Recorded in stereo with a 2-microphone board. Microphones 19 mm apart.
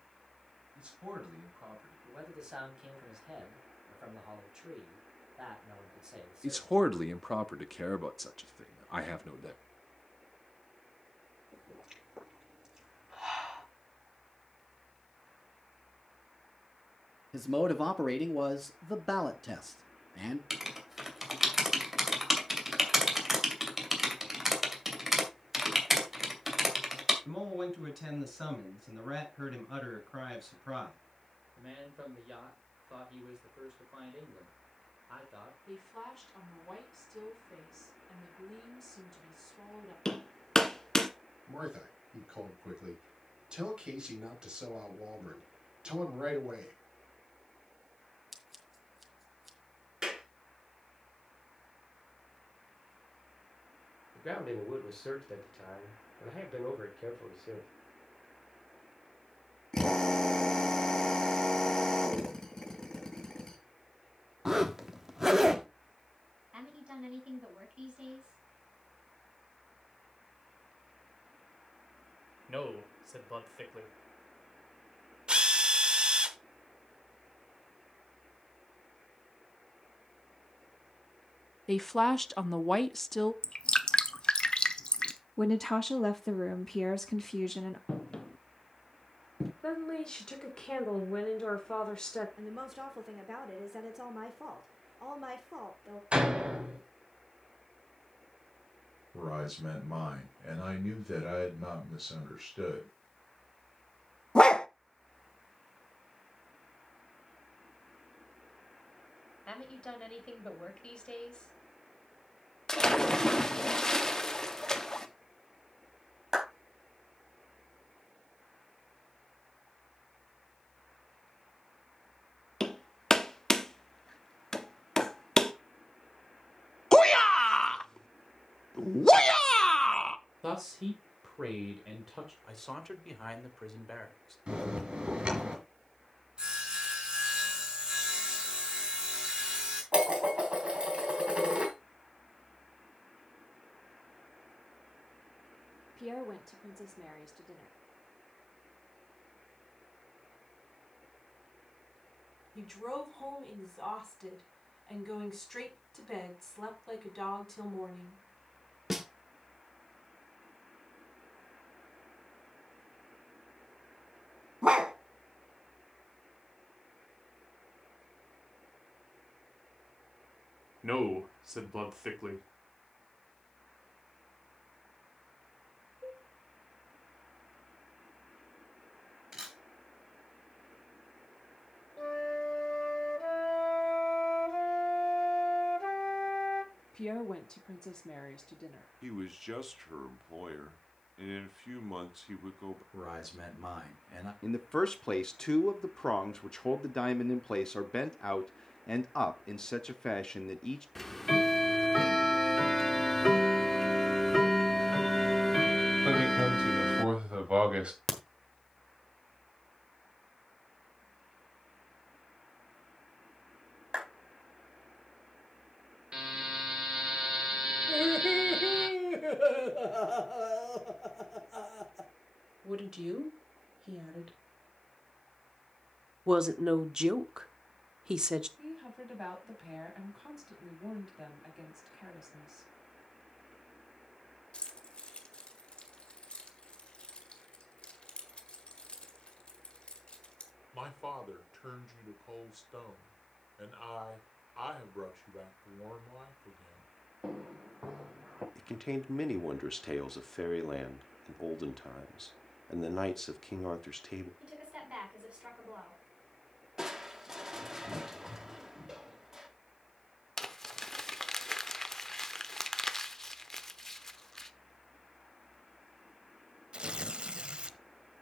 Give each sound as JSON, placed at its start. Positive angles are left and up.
{"t": 0.8, "sound": "a man speaking", "side_deg": -75, "distance_m": 3.5}
{"t": 2.0, "sound": "a man speaking", "side_deg": -35, "distance_m": 4.5}
{"t": 6.4, "sound": "a man speaking", "side_deg": 0, "distance_m": 0.6}
{"t": 11.5, "sound": "a pop", "side_deg": -30, "distance_m": 6.5}
{"t": 17.3, "sound": "a man speaking", "side_deg": -5, "distance_m": 0.9}
{"t": 20.5, "sound": "writing", "side_deg": -10, "distance_m": 2.5}
{"t": 27.2, "sound": "a man speaking", "side_deg": 0, "distance_m": 5.5}
{"t": 31.6, "sound": "a man speaking", "side_deg": -35, "distance_m": 2.5}
{"t": 35.7, "sound": "a woman speaking", "side_deg": 15, "distance_m": 5.0}
{"t": 40.0, "sound": "hammering", "side_deg": 30, "distance_m": 1.8}
{"t": 41.5, "sound": "a man speaking", "side_deg": -50, "distance_m": 4.0}
{"t": 48.3, "sound": "scissors", "side_deg": -15, "distance_m": 1.9}
{"t": 50.0, "sound": "a clap", "side_deg": -30, "distance_m": 6.0}
{"t": 54.1, "sound": "a man speaking", "side_deg": 30, "distance_m": 2.5}
{"t": 59.7, "sound": "a drill", "side_deg": 40, "distance_m": 3.0}
{"t": 64.5, "sound": "a zipper", "side_deg": -30, "distance_m": 1.2}
{"t": 66.5, "sound": "a woman speaking", "side_deg": -65, "distance_m": 4.0}
{"t": 72.5, "sound": "a man speaking", "side_deg": -20, "distance_m": 2.5}
{"t": 75.3, "sound": "a drill", "side_deg": -60, "distance_m": 0.8}
{"t": 81.7, "sound": "a woman speaking", "side_deg": 10, "distance_m": 0.6}
{"t": 83.4, "sound": "dripping", "side_deg": 55, "distance_m": 0.9}
{"t": 85.4, "sound": "a woman speaking", "side_deg": 5, "distance_m": 0.7}
{"t": 87.9, "sound": "footsteps", "side_deg": 60, "distance_m": 1.2}
{"t": 89.6, "sound": "a woman speaking", "side_deg": 45, "distance_m": 2.0}
{"t": 92.4, "sound": "a woman speaking", "side_deg": -25, "distance_m": 1.4}
{"t": 96.1, "sound": "a door slam", "side_deg": -80, "distance_m": 3.0}
{"t": 99.1, "sound": "a man speaking", "side_deg": -5, "distance_m": 3.0}
{"t": 104.3, "sound": "a dog barking", "side_deg": 60, "distance_m": 0.6}
{"t": 109.5, "sound": "a woman speaking", "side_deg": 55, "distance_m": 3.0}
{"t": 112.7, "sound": "a splash", "side_deg": 25, "distance_m": 1.3}
{"t": 116.3, "sound": "a clap", "side_deg": -20, "distance_m": 4.0}
{"t": 122.6, "sound": "hammering", "side_deg": 20, "distance_m": 0.9}
{"t": 126.9, "sound": "a shout", "side_deg": 30, "distance_m": 0.7}
{"t": 130.4, "sound": "a man speaking", "side_deg": -15, "distance_m": 2.0}
{"t": 132.4, "sound": "a man speaking", "side_deg": 15, "distance_m": 2.0}
{"t": 134.5, "sound": "a bell", "side_deg": -70, "distance_m": 4.0}
{"t": 136.4, "sound": "sawing", "side_deg": -50, "distance_m": 5.5}
{"t": 139.9, "sound": "dishes clattering", "side_deg": -80, "distance_m": 3.0}
{"t": 146.0, "sound": "a woman speaking", "side_deg": 5, "distance_m": 1.2}
{"t": 152.6, "sound": "a woman speaking", "side_deg": 15, "distance_m": 5.0}
{"t": 158.9, "sound": "a snare drum", "side_deg": -15, "distance_m": 1.1}
{"t": 164.6, "sound": "a dog barking", "side_deg": -55, "distance_m": 1.2}
{"t": 170.8, "sound": "a man speaking", "side_deg": -30, "distance_m": 1.8}
{"t": 176.0, "sound": "a cowbell", "side_deg": -35, "distance_m": 4.5}
{"t": 179.3, "sound": "a camera shutter", "side_deg": -25, "distance_m": 3.5}
{"t": 182.0, "sound": "a flute", "side_deg": 35, "distance_m": 1.3}
{"t": 186.9, "sound": "a woman speaking", "side_deg": 40, "distance_m": 0.9}
{"t": 189.0, "sound": "a man speaking", "side_deg": -15, "distance_m": 1.5}
{"t": 192.9, "sound": "a man speaking", "side_deg": -10, "distance_m": 2.0}
{"t": 194.4, "sound": "a man speaking", "side_deg": 30, "distance_m": 0.9}
{"t": 200.9, "sound": "ticking", "side_deg": 15, "distance_m": 0.8}
{"t": 206.1, "sound": "a man speaking", "side_deg": -75, "distance_m": 2.5}
{"t": 208.1, "sound": "a crack", "side_deg": 5, "distance_m": 1.3}
{"t": 213.9, "sound": "a clap", "side_deg": -70, "distance_m": 4.0}
{"t": 216.1, "sound": "a buzzer", "side_deg": -40, "distance_m": 4.0}
{"t": 217.9, "sound": "laughter", "side_deg": 0, "distance_m": 2.0}
{"t": 222.6, "sound": "a woman speaking", "side_deg": -25, "distance_m": 3.0}
{"t": 226.3, "sound": "a woman speaking", "side_deg": -40, "distance_m": 1.0}
{"t": 228.6, "sound": "a woman speaking", "side_deg": -15, "distance_m": 4.5}
{"t": 234.5, "sound": "keys jangling", "side_deg": 70, "distance_m": 1.7}
{"t": 240.7, "sound": "a man speaking", "side_deg": 0, "distance_m": 2.0}
{"t": 247.2, "sound": "footsteps", "side_deg": -20, "distance_m": 5.5}
{"t": 248.6, "sound": "a man speaking", "side_deg": 10, "distance_m": 1.3}
{"t": 254.4, "sound": "a woman speaking", "side_deg": -80, "distance_m": 5.5}
{"t": 256.8, "sound": "crushing", "side_deg": -35, "distance_m": 1.4}
{"t": 260.4, "sound": "crumpling", "side_deg": 25, "distance_m": 0.8}
{"t": 266.7, "sound": "tearing paper", "side_deg": -65, "distance_m": 0.7}